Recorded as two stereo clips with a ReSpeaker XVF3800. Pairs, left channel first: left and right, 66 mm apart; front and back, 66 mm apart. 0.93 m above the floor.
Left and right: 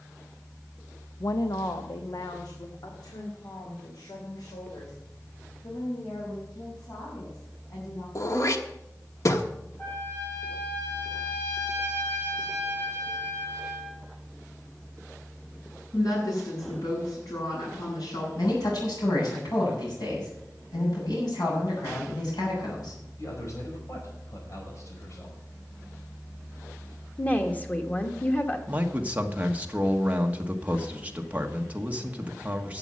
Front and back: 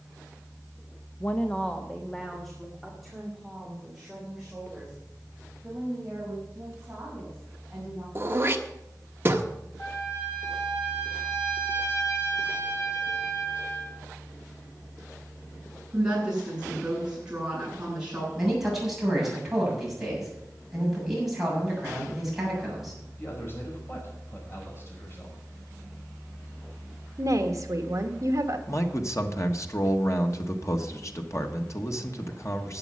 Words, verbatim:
One and all, they lounged with upturned palms and shrugging shoulders, filling the air with faint sighs and nothing. From that distance, the boats drawn upon the shelf. Many touching stories are told of these days, and the meetings held underground in his catacombs. The others say what? Thought Alice to herself. Nay, sweet one, you have a... Mike would sometimes stroll round to the postage department to listen to the conversation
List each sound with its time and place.
1.2 s a woman speaking: 55° left, 0.6 m; by 8.1 s 100° left, 6 m
8.2 s throat clearing: 125° left, 1.0 m
9.8 s a trumpet: 35° left, 5 m
15.9 s a woman speaking: 100° left, 8 m
18.4 s a man speaking: 95° left, 7 m
23.2 s a man speaking: 50° left, 5 m
27.2 s a woman speaking: 150° left, 1.4 m
28.7 s a man speaking: 25° right, 1.2 m